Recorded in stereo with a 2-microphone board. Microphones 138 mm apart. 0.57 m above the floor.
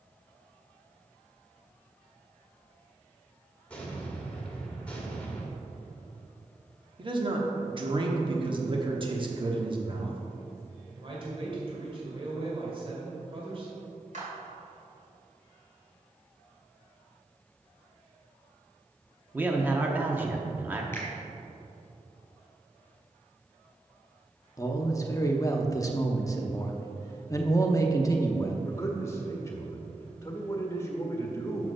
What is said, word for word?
He does not drink because liquor tastes good in his mouth. Why'd you wait to reach the railway like seven brothers? We haven't had our baths yet, and I. All is very well at this moment, said Marley, and all may continue well. For goodness sake, children, tell me what it is you want me to do.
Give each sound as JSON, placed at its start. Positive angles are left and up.
{"t": 3.7, "sound": "an explosion", "side_deg": 10, "distance_m": 1.8}
{"t": 7.0, "sound": "a man speaking", "side_deg": -35, "distance_m": 1.2}
{"t": 11.0, "sound": "a man speaking", "side_deg": -40, "distance_m": 1.9}
{"t": 14.1, "sound": "a clap", "side_deg": -60, "distance_m": 3.0}
{"t": 19.3, "sound": "a man speaking", "side_deg": -15, "distance_m": 1.0}
{"t": 20.9, "sound": "a finger snap", "side_deg": 15, "distance_m": 3.0}
{"t": 24.6, "sound": "a man speaking", "side_deg": 25, "distance_m": 0.7}
{"t": 28.6, "sound": "a man speaking", "side_deg": 20, "distance_m": 1.6}